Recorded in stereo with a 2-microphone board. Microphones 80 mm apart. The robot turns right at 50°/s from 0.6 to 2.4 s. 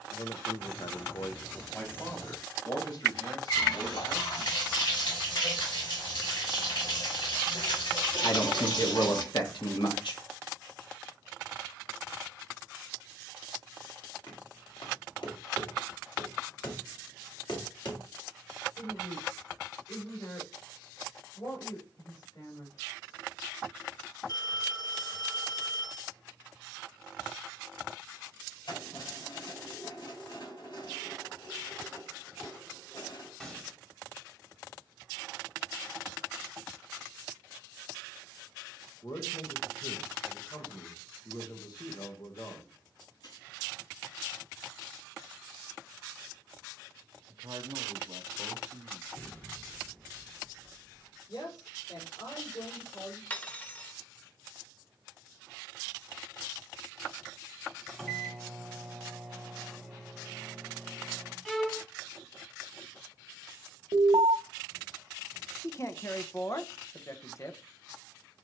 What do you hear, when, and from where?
0.1 s a man speaking: 75° left, 0.7 m; by 1.6 s 125° left, 0.7 m
1.7 s a man speaking: 35° left, 6 m; by 4.5 s 70° left, 6 m
3.5 s a running tap: 75° left (ahead or behind), 6 m
8.2 s a man speaking: 75° left (ahead or behind), 1.9 m
14.3 s knocking: 70° left (ahead or behind), 1.8 m
18.8 s a woman speaking: 65° left (ahead or behind), 4 m
24.3 s a phone ringing: 55° left (ahead or behind), 6 m
28.7 s keys jangling: 70° left (ahead or behind), 5.5 m
33.4 s a gunshot: 10° left (ahead or behind), 2 m
39.0 s a man speaking: 60° left (ahead or behind), 1.4 m
43.2 s keys jangling: 60° left (ahead or behind), 5.5 m
47.3 s a man speaking: 45° right (ahead or behind), 1.0 m
49.2 s an explosion: 20° left (ahead or behind), 2 m
51.3 s a woman speaking: 55° left (ahead or behind), 6 m
53.3 s cutlery clinking: 20° left (ahead or behind), 0.8 m
57.9 s a microwave: 5° left (ahead or behind), 1.4 m
61.5 s a violin: centre (ahead or behind), 0.5 m
63.9 s an alarm: 75° right (ahead or behind), 1.0 m
65.6 s a man speaking: 40° left (ahead or behind), 0.7 m